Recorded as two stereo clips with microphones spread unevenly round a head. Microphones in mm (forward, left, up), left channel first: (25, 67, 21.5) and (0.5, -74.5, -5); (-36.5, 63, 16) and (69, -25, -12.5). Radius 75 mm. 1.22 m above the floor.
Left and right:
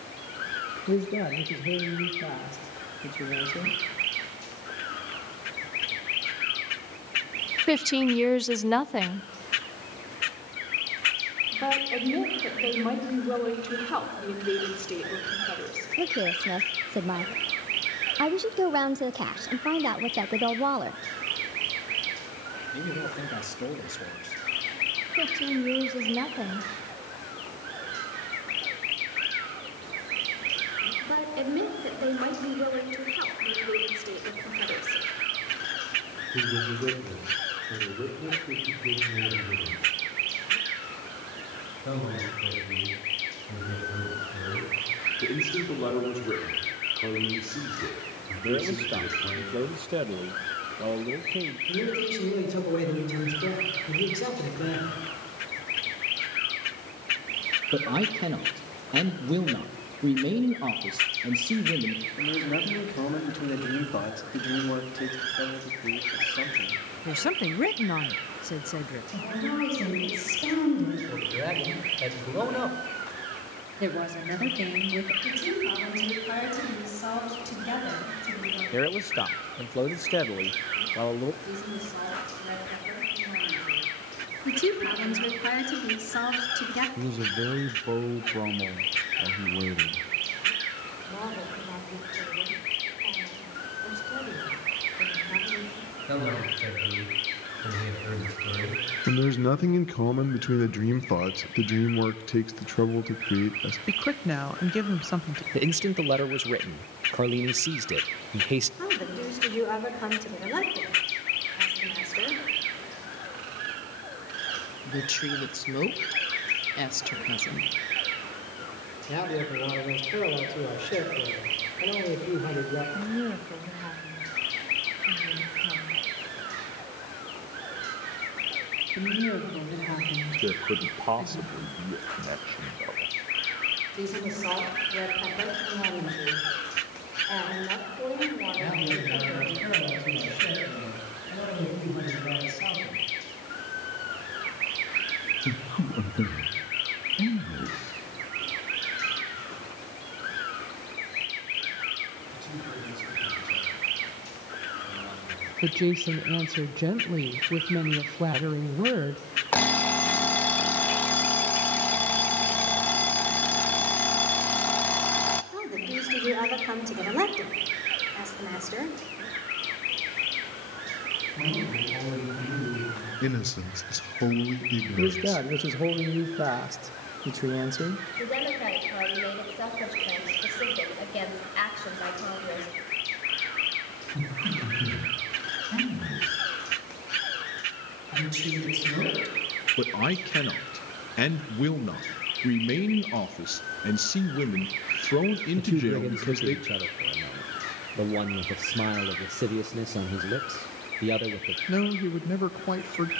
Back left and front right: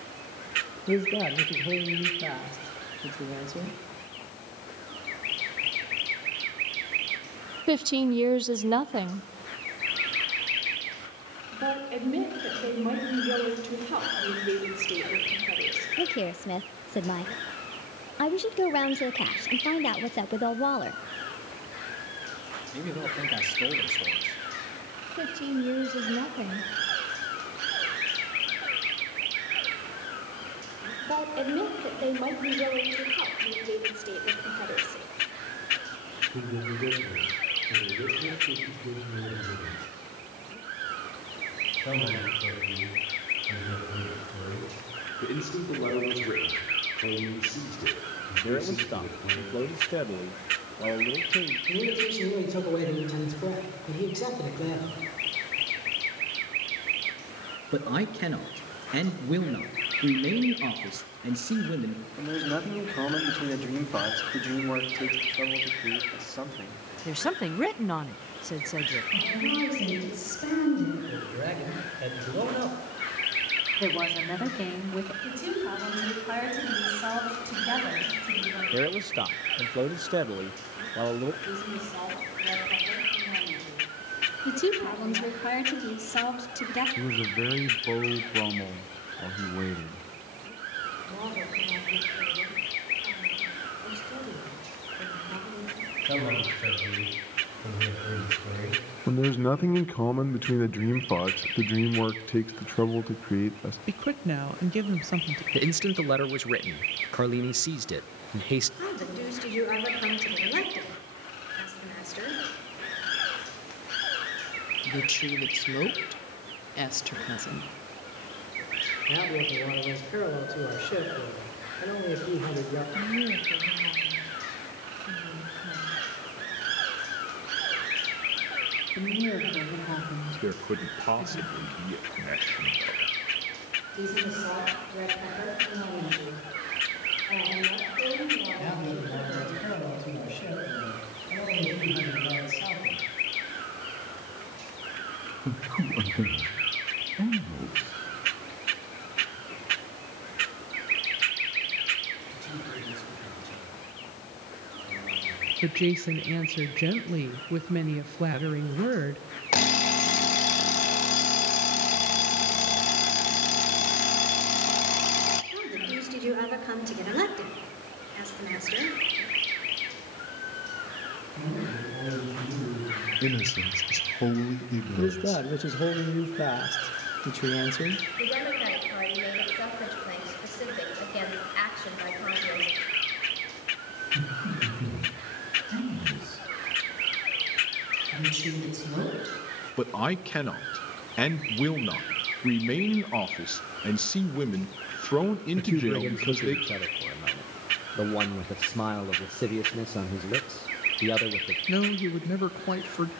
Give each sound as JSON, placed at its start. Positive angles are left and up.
{"t": 0.9, "sound": "a man speaking", "azimuth_deg": 70, "distance_m": 1.5}
{"t": 7.7, "sound": "a woman speaking", "azimuth_deg": -20, "distance_m": 0.6}
{"t": 11.5, "sound": "a woman speaking", "azimuth_deg": 0, "distance_m": 4.0}
{"t": 16.0, "sound": "a woman speaking", "azimuth_deg": -165, "distance_m": 0.5}
{"t": 22.7, "sound": "a man speaking", "azimuth_deg": 40, "distance_m": 2.5}
{"t": 25.2, "sound": "a woman speaking", "azimuth_deg": -15, "distance_m": 1.5}
{"t": 31.0, "sound": "a woman speaking", "azimuth_deg": -95, "distance_m": 3.5}
{"t": 36.3, "sound": "a man speaking", "azimuth_deg": -20, "distance_m": 4.0}
{"t": 41.9, "sound": "a man speaking", "azimuth_deg": 90, "distance_m": 6.0}
{"t": 45.2, "sound": "a man speaking", "azimuth_deg": 140, "distance_m": 4.0}
{"t": 48.4, "sound": "a man speaking", "azimuth_deg": -150, "distance_m": 1.2}
{"t": 51.7, "sound": "a man speaking", "azimuth_deg": 80, "distance_m": 5.0}
{"t": 57.7, "sound": "a man speaking", "azimuth_deg": -40, "distance_m": 1.5}
{"t": 62.2, "sound": "a man speaking", "azimuth_deg": 45, "distance_m": 2.5}
{"t": 67.0, "sound": "a woman speaking", "azimuth_deg": 50, "distance_m": 0.5}
{"t": 69.1, "sound": "a woman speaking", "azimuth_deg": 125, "distance_m": 9.0}
{"t": 71.1, "sound": "a man speaking", "azimuth_deg": -15, "distance_m": 5.5}
{"t": 73.8, "sound": "a woman speaking", "azimuth_deg": -140, "distance_m": 2.5}
{"t": 75.2, "sound": "a woman speaking", "azimuth_deg": 35, "distance_m": 9.5}
{"t": 78.7, "sound": "a man speaking", "azimuth_deg": 5, "distance_m": 0.8}
{"t": 81.4, "sound": "a woman speaking", "azimuth_deg": -90, "distance_m": 3.5}
{"t": 84.5, "sound": "a woman speaking", "azimuth_deg": 95, "distance_m": 2.5}
{"t": 87.0, "sound": "a man speaking", "azimuth_deg": -140, "distance_m": 0.8}
{"t": 91.0, "sound": "a woman speaking", "azimuth_deg": 10, "distance_m": 5.5}
{"t": 96.1, "sound": "a man speaking", "azimuth_deg": -85, "distance_m": 6.0}
{"t": 99.1, "sound": "a man speaking", "azimuth_deg": 60, "distance_m": 0.6}
{"t": 103.9, "sound": "a woman speaking", "azimuth_deg": -15, "distance_m": 0.8}
{"t": 105.5, "sound": "a man speaking", "azimuth_deg": -55, "distance_m": 0.6}
{"t": 108.8, "sound": "a woman speaking", "azimuth_deg": 155, "distance_m": 4.0}
{"t": 114.8, "sound": "a woman speaking", "azimuth_deg": 115, "distance_m": 1.0}
{"t": 119.1, "sound": "a man speaking", "azimuth_deg": 130, "distance_m": 4.0}
{"t": 123.0, "sound": "a woman speaking", "azimuth_deg": -15, "distance_m": 2.5}
{"t": 129.0, "sound": "a woman speaking", "azimuth_deg": 110, "distance_m": 2.5}
{"t": 130.4, "sound": "a man speaking", "azimuth_deg": -45, "distance_m": 1.1}
{"t": 133.9, "sound": "a woman speaking", "azimuth_deg": -10, "distance_m": 5.5}
{"t": 138.6, "sound": "a man speaking", "azimuth_deg": 110, "distance_m": 7.0}
{"t": 145.4, "sound": "a man speaking", "azimuth_deg": 40, "distance_m": 1.6}
{"t": 152.3, "sound": "a man speaking", "azimuth_deg": -40, "distance_m": 7.5}
{"t": 155.6, "sound": "a woman speaking", "azimuth_deg": -40, "distance_m": 0.8}
{"t": 159.5, "sound": "an alarm clock", "azimuth_deg": 155, "distance_m": 0.7}
{"t": 165.5, "sound": "a woman speaking", "azimuth_deg": -25, "distance_m": 4.0}
{"t": 171.4, "sound": "a man speaking", "azimuth_deg": -15, "distance_m": 7.0}
{"t": 173.2, "sound": "a man speaking", "azimuth_deg": 100, "distance_m": 1.4}
{"t": 175.0, "sound": "a man speaking", "azimuth_deg": -165, "distance_m": 1.2}
{"t": 178.2, "sound": "a woman speaking", "azimuth_deg": 125, "distance_m": 6.0}
{"t": 184.1, "sound": "a man speaking", "azimuth_deg": -25, "distance_m": 8.0}
{"t": 188.1, "sound": "a woman speaking", "azimuth_deg": -85, "distance_m": 9.5}
{"t": 189.8, "sound": "a man speaking", "azimuth_deg": 60, "distance_m": 0.9}
{"t": 195.6, "sound": "a man speaking", "azimuth_deg": -130, "distance_m": 0.7}
{"t": 201.7, "sound": "a woman speaking", "azimuth_deg": 120, "distance_m": 1.1}